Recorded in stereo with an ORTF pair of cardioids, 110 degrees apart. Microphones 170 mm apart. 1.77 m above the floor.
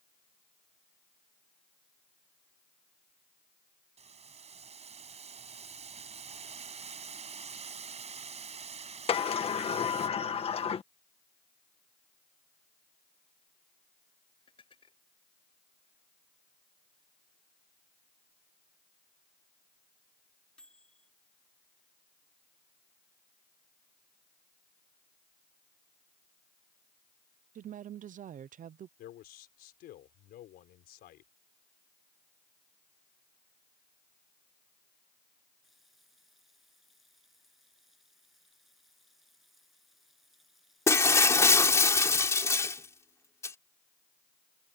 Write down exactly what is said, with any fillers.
Did Madame desire to have the... There was still no one in sight.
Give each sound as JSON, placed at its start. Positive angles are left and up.
{"t": 4.0, "sound": "boiling", "azimuth_deg": -40}
{"t": 9.1, "sound": "a sliding door", "azimuth_deg": 35}
{"t": 14.5, "sound": "dishes clattering", "azimuth_deg": 30}
{"t": 20.6, "sound": "a microwave", "azimuth_deg": 5}
{"t": 27.6, "sound": "a woman speaking", "azimuth_deg": -50}
{"t": 29.0, "sound": "a man speaking", "azimuth_deg": 70}
{"t": 35.6, "sound": "a running tap", "azimuth_deg": 0}
{"t": 40.9, "sound": "breaking glass", "azimuth_deg": 15}